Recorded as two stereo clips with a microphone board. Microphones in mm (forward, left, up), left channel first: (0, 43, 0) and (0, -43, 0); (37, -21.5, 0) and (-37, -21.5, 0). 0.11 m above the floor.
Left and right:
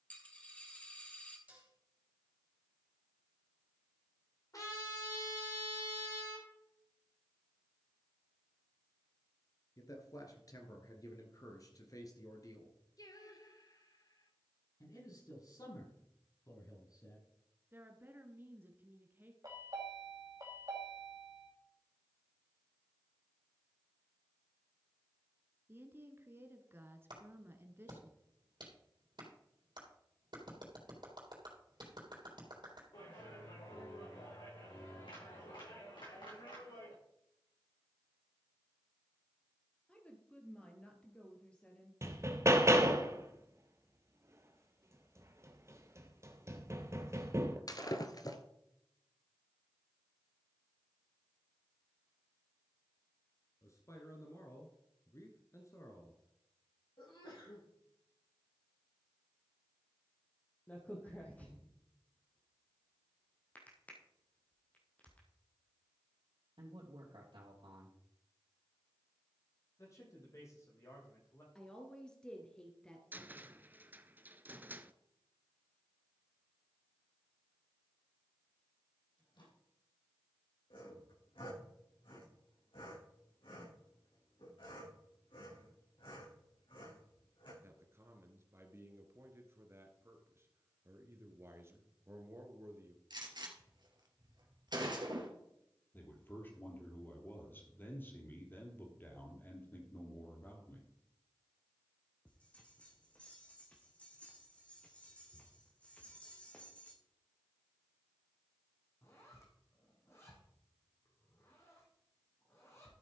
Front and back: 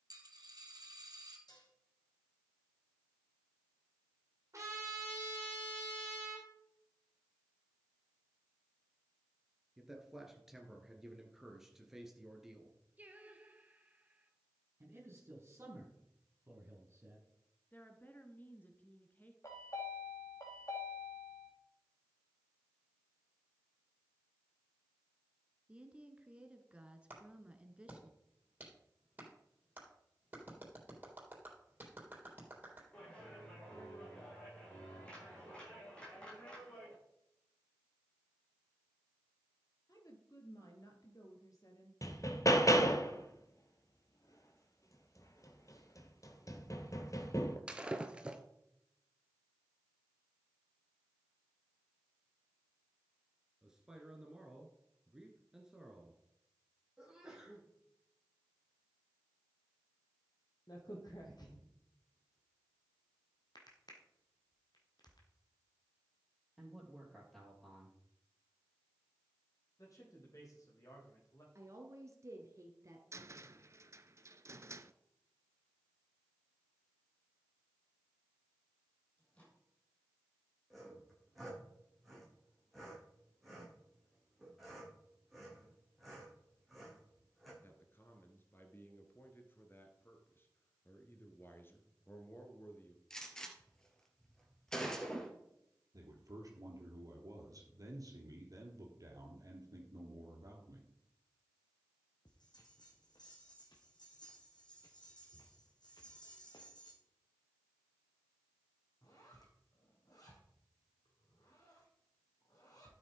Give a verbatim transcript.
If that flash of temper had given him courage to face the ordeal. A spider on the morrow, grief and sorrow. And what work art thou upon? That shifted the basis of the argument to let. I always did hate that. That the commons, by being appointed for that purpose, are either wiser or more worthy of. They would first wonder who I was, then see me, then look down and think no more about me.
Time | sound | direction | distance
0.1 | a dropped coin | 165° left | 1.8 m
1.5 | dishes clattering | 15° right | 4 m
4.5 | a trumpet | 135° left | 4 m
9.8 | a man speaking | 100° left | 2.5 m
13.0 | singing | 115° left | 1.4 m
14.8 | a man speaking | 130° left | 5 m
17.7 | a woman speaking | 45° right | 1.5 m
19.4 | a chime | 45° right | 3.5 m
25.7 | a woman speaking | 120° right | 1.4 m
27.1 | a clap | 115° right | 3.5 m
32.9 | a clap | 75° left | 5.5 m
39.9 | a woman speaking | 20° left | 2.5 m
42.0 | hammering | 35° right | 1.1 m
47.7 | breaking glass | 110° left | 1.1 m
53.6 | a man speaking | 105° left | 1.5 m
57.0 | a sneeze | 100° left | 5 m
60.7 | a crack | 20° left | 2.5 m
66.6 | a man speaking | 85° right | 2.5 m
69.8 | a man speaking | 40° left | 4.5 m
71.5 | a woman speaking | 165° left | 2.0 m
73.1 | a cupboard door | 150° right | 0.6 m
79.2 | a microwave | 70° left | 4 m
80.7 | sawing | 90° left | 7 m
87.6 | a man speaking | 45° right | 1.8 m
93.1 | a gunshot | 80° right | 2 m
95.9 | a man speaking | 155° left | 3 m
102.2 | a bell | 15° left | 2.5 m
109.0 | a zipper | 35° left | 3.5 m